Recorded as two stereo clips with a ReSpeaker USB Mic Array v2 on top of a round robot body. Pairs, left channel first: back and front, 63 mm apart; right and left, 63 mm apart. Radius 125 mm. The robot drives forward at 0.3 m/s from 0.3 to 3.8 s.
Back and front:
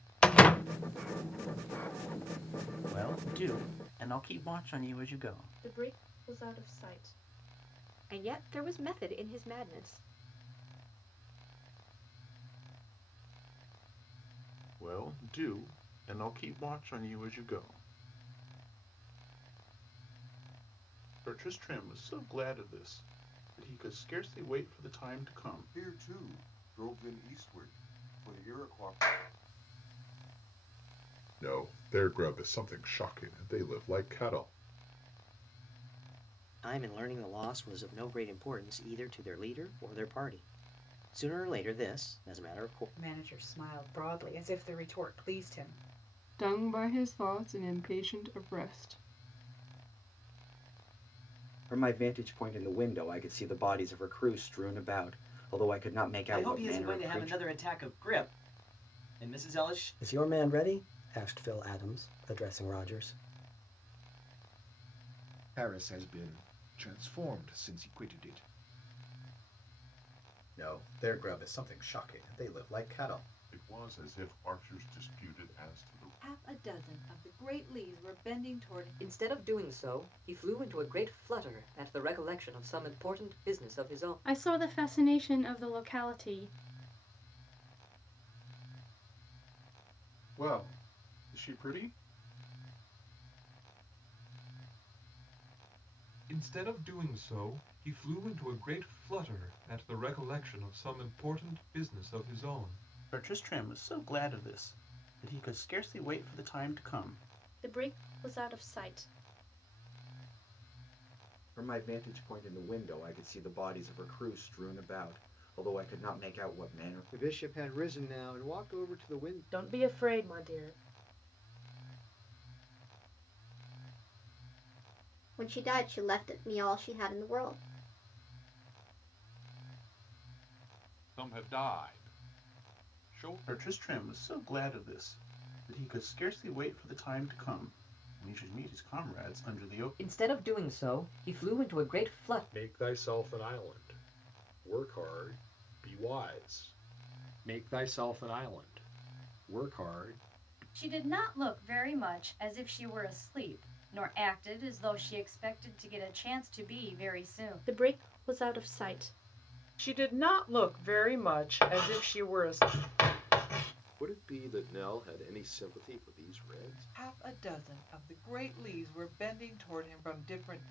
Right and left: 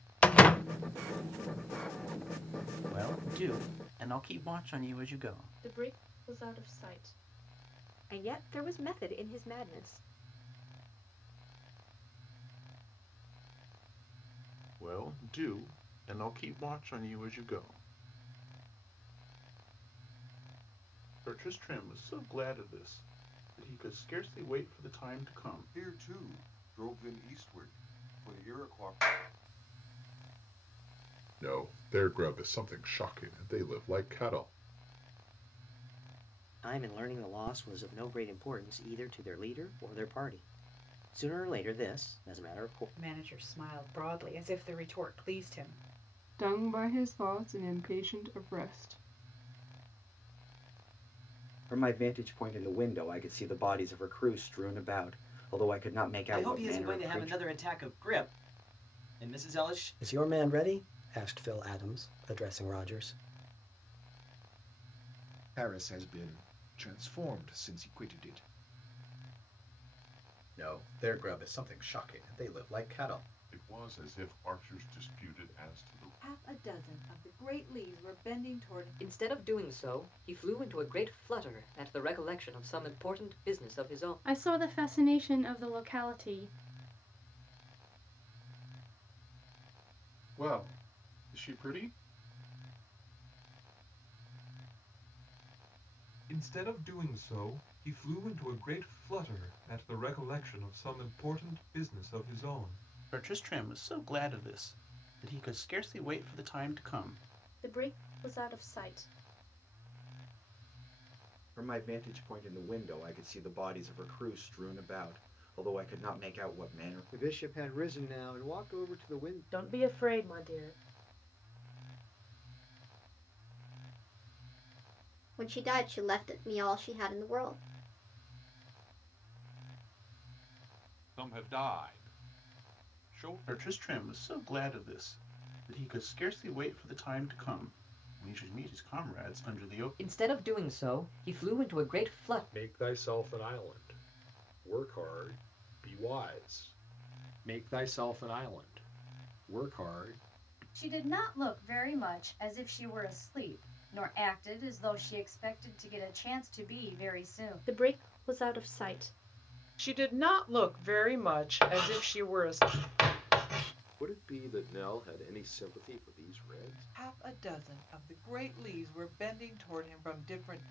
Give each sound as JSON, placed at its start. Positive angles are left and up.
{"t": 0.2, "sound": "a door slam", "azimuth_deg": -130, "distance_m": 0.6}
{"t": 2.9, "sound": "a man speaking", "azimuth_deg": 125, "distance_m": 0.9}
{"t": 5.6, "sound": "a woman speaking", "azimuth_deg": -170, "distance_m": 2.0}
{"t": 8.1, "sound": "a woman speaking", "azimuth_deg": -60, "distance_m": 1.1}
{"t": 14.8, "sound": "a man speaking", "azimuth_deg": -150, "distance_m": 1.0}
{"t": 21.3, "sound": "a man speaking", "azimuth_deg": -100, "distance_m": 1.6}
{"t": 25.7, "sound": "a man speaking", "azimuth_deg": -175, "distance_m": 2.0}
{"t": 29.0, "sound": "a clap", "azimuth_deg": 180, "distance_m": 2.0}
{"t": 31.4, "sound": "a man speaking", "azimuth_deg": 145, "distance_m": 1.4}
{"t": 36.6, "sound": "a man speaking", "azimuth_deg": -110, "distance_m": 0.9}
{"t": 43.0, "sound": "a woman speaking", "azimuth_deg": 160, "distance_m": 2.5}
{"t": 46.4, "sound": "a woman speaking", "azimuth_deg": 105, "distance_m": 0.9}
{"t": 51.7, "sound": "a man speaking", "azimuth_deg": -135, "distance_m": 1.3}
{"t": 56.3, "sound": "a man speaking", "azimuth_deg": 165, "distance_m": 1.7}
{"t": 60.0, "sound": "a man speaking", "azimuth_deg": 170, "distance_m": 1.0}
{"t": 65.6, "sound": "a man speaking", "azimuth_deg": 25, "distance_m": 0.9}
{"t": 70.6, "sound": "a man speaking", "azimuth_deg": 160, "distance_m": 2.5}
{"t": 73.5, "sound": "a man speaking", "azimuth_deg": -165, "distance_m": 2.5}
{"t": 76.2, "sound": "a woman speaking", "azimuth_deg": -100, "distance_m": 1.3}
{"t": 79.0, "sound": "a man speaking", "azimuth_deg": -30, "distance_m": 1.2}
{"t": 84.2, "sound": "a woman speaking", "azimuth_deg": 115, "distance_m": 1.4}
{"t": 90.4, "sound": "a man speaking", "azimuth_deg": -170, "distance_m": 2.0}
{"t": 96.3, "sound": "a man speaking", "azimuth_deg": -55, "distance_m": 2.0}
{"t": 103.1, "sound": "a man speaking", "azimuth_deg": 165, "distance_m": 1.2}
{"t": 107.6, "sound": "a woman speaking", "azimuth_deg": -90, "distance_m": 1.4}
{"t": 111.6, "sound": "a man speaking", "azimuth_deg": 160, "distance_m": 2.0}
{"t": 117.1, "sound": "a man speaking", "azimuth_deg": -130, "distance_m": 1.1}
{"t": 119.5, "sound": "a woman speaking", "azimuth_deg": -70, "distance_m": 1.5}
{"t": 125.4, "sound": "a woman speaking", "azimuth_deg": 180, "distance_m": 1.2}
{"t": 131.2, "sound": "a man speaking", "azimuth_deg": 145, "distance_m": 0.9}
{"t": 133.5, "sound": "a man speaking", "azimuth_deg": 175, "distance_m": 2.5}
{"t": 140.0, "sound": "a man speaking", "azimuth_deg": 155, "distance_m": 1.0}
{"t": 142.5, "sound": "a man speaking", "azimuth_deg": -140, "distance_m": 1.6}
{"t": 147.4, "sound": "a man speaking", "azimuth_deg": 40, "distance_m": 0.9}
{"t": 150.8, "sound": "a woman speaking", "azimuth_deg": -60, "distance_m": 1.8}
{"t": 157.7, "sound": "a woman speaking", "azimuth_deg": -50, "distance_m": 1.3}
{"t": 159.8, "sound": "a woman speaking", "azimuth_deg": 170, "distance_m": 1.1}
{"t": 161.6, "sound": "writing", "azimuth_deg": 180, "distance_m": 1.4}
{"t": 164.0, "sound": "a man speaking", "azimuth_deg": -60, "distance_m": 1.0}
{"t": 166.9, "sound": "a woman speaking", "azimuth_deg": 175, "distance_m": 1.3}